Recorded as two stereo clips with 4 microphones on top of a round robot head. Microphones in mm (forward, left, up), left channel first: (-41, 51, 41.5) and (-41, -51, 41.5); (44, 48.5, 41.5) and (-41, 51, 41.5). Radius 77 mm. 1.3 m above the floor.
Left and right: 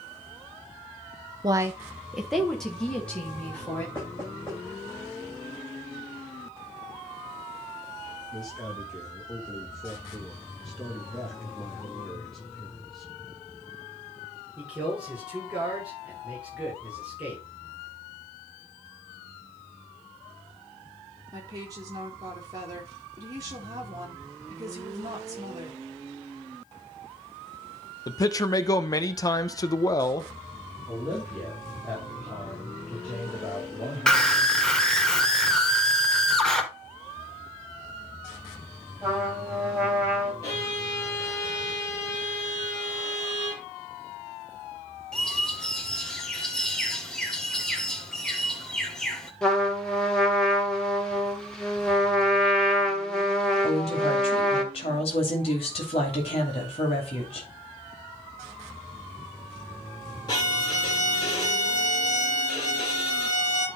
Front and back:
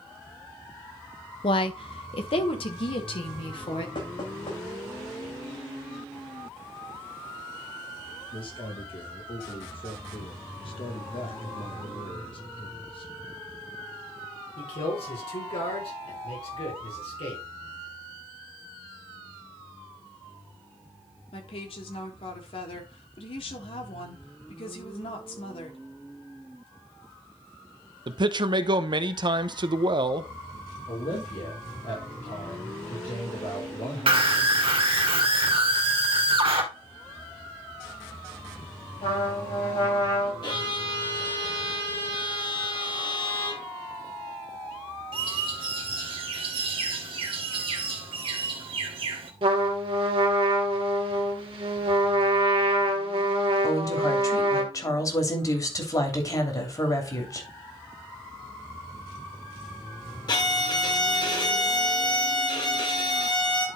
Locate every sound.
1.4 s a woman speaking: 35° right, 0.7 m; by 3.9 s 15° left, 2.5 m
4.0 s knocking: 15° left, 6.5 m
8.3 s a man speaking: 5° left, 2.5 m
14.6 s a man speaking: 5° right, 5.5 m
21.3 s a woman speaking: 25° right, 1.8 m
28.1 s a man speaking: 145° left, 0.8 m
30.9 s a man speaking: 5° left, 3 m
34.1 s a scream: 175° left, 2 m
39.0 s a trumpet: 5° right, 5 m
40.4 s a violin: 25° left, 3 m
45.1 s a bird: 175° left, 1.5 m
49.4 s a trumpet: 175° left, 1.6 m
53.6 s a woman speaking: 45° left, 3 m
60.3 s a violin: 30° left, 1.9 m